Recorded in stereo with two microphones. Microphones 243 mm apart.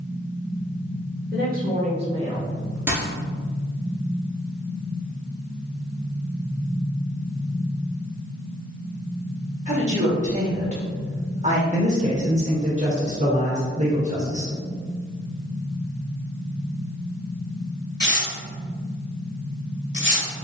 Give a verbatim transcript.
The next morning's mail. How did you obtain it? I, in this case, instinctive justice belies legal justice.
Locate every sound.
1.3 s a woman speaking: 40° right (ahead or behind), 1.2 m; by 2.8 s centre (ahead or behind), 1.0 m
2.9 s a dropped coin: 10° right (ahead or behind), 1.8 m
9.7 s a woman speaking: 30° right (ahead or behind), 1.4 m
11.7 s a man speaking: 30° right (ahead or behind), 1.4 m
18.0 s tearing paper: 50° right (ahead or behind), 1.6 m